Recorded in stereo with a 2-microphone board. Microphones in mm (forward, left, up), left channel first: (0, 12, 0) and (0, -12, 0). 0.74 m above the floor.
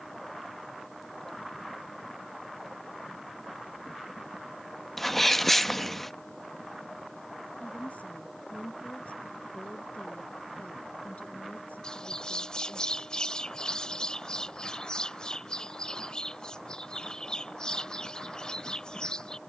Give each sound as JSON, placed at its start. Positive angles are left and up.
{"t": 5.0, "sound": "a sneeze", "side_deg": 10}
{"t": 7.6, "sound": "a woman speaking", "side_deg": 80}
{"t": 11.8, "sound": "a bird", "side_deg": 30}